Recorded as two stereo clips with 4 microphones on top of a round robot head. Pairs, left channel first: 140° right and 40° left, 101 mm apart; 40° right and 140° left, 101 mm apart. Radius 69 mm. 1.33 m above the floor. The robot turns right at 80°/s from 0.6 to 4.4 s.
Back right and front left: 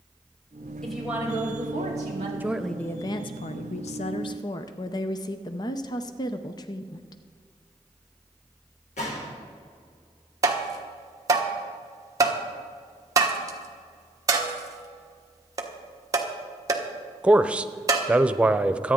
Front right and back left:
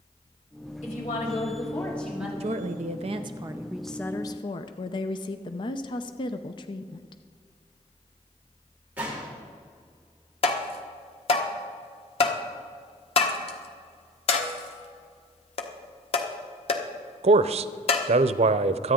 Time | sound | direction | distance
0.8 | a woman speaking | 55° right | 4 m
2.4 | a woman speaking | 115° left | 0.6 m
9.0 | a gunshot | 145° right | 3.5 m
10.4 | tapping | 15° right | 1.3 m
17.2 | a man speaking | 120° left | 0.6 m